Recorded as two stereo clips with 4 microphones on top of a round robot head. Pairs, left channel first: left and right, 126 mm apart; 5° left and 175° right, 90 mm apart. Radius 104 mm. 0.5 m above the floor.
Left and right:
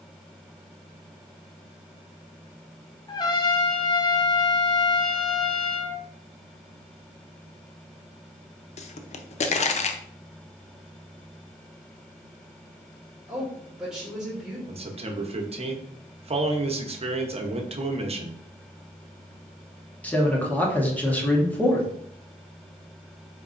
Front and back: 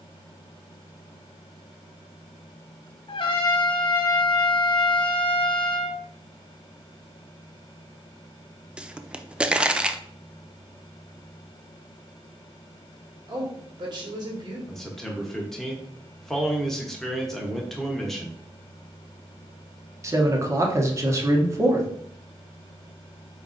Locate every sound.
3.1 s a trumpet: 35° left, 1.0 m
8.8 s a pop: 110° left, 0.5 m
13.3 s a woman speaking: 175° right, 1.3 m
14.7 s a man speaking: 80° right, 0.9 m
20.0 s a man speaking: 160° left, 1.2 m